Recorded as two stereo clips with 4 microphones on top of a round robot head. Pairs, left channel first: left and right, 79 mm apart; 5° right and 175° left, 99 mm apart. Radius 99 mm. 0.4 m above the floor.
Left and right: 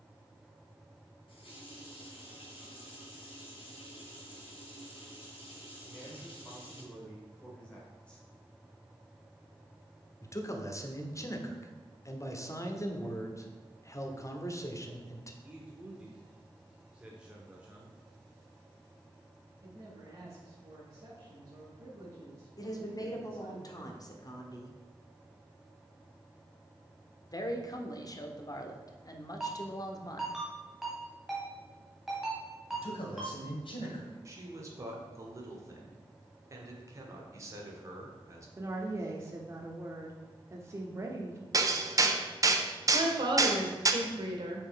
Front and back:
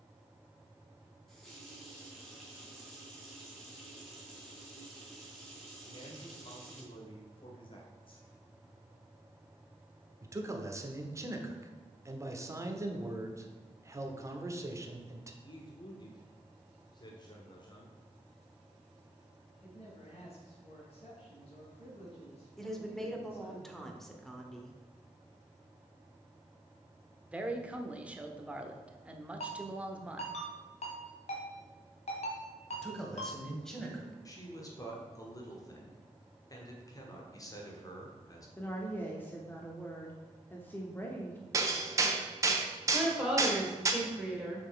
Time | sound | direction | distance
1.3 | a running tap | 80° left | 3 m
5.8 | a man speaking | 15° left | 2.5 m
10.2 | a man speaking | 125° left | 1.3 m
15.4 | a man speaking | 20° right | 1.1 m
19.6 | a man speaking | 30° right | 3 m
22.6 | a woman speaking | 80° left | 1.5 m
27.3 | a man speaking | 100° left | 1.2 m
29.4 | a ringtone | 5° right | 2 m
32.7 | a man speaking | 80° left | 2.5 m
34.2 | a man speaking | 50° right | 1.8 m
38.6 | a woman speaking | 65° right | 1.1 m
41.5 | hammering | 130° right | 1.0 m
42.9 | a woman speaking | 105° right | 2.5 m